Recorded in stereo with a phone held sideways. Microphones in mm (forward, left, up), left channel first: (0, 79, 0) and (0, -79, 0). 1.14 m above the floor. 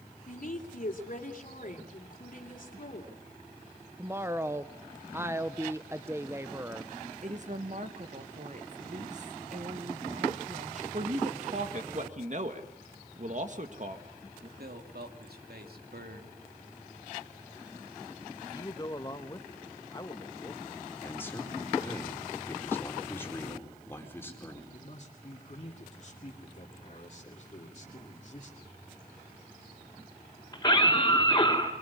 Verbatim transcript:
Beneath he is reddish orange, including his throat. Tomorrow, I'll be a day laborer. It is remarkable for its use and for he that talketh what he knoweth will also talk. Phil felt his face burn. Can you go along with it? I will make it. And certainly will. If life is real, life is burning. It must be permitted to speak with that Paris as though it still existed.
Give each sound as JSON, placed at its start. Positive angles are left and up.
{"t": 0.3, "sound": "a woman speaking", "side_deg": 60, "distance_m": 3.0}
{"t": 4.0, "sound": "a woman speaking", "side_deg": -15, "distance_m": 0.7}
{"t": 7.2, "sound": "a woman speaking", "side_deg": -50, "distance_m": 1.3}
{"t": 10.9, "sound": "a man speaking", "side_deg": -50, "distance_m": 1.7}
{"t": 14.6, "sound": "a man speaking", "side_deg": -80, "distance_m": 2.5}
{"t": 18.4, "sound": "a man speaking", "side_deg": 25, "distance_m": 1.5}
{"t": 21.0, "sound": "a man speaking", "side_deg": 15, "distance_m": 4.5}
{"t": 24.7, "sound": "a man speaking", "side_deg": 40, "distance_m": 2.5}
{"t": 30.5, "sound": "a scream", "side_deg": 20, "distance_m": 4.0}